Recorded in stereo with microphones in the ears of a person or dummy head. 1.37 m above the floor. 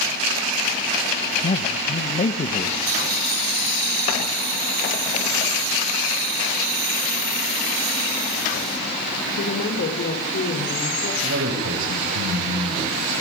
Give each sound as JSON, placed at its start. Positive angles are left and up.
{"t": 1.4, "sound": "a man speaking", "side_deg": 35, "distance_m": 1.0}
{"t": 2.9, "sound": "laughter", "side_deg": -85, "distance_m": 9.0}
{"t": 9.3, "sound": "a woman speaking", "side_deg": 45, "distance_m": 4.0}
{"t": 11.2, "sound": "a man speaking", "side_deg": -65, "distance_m": 5.5}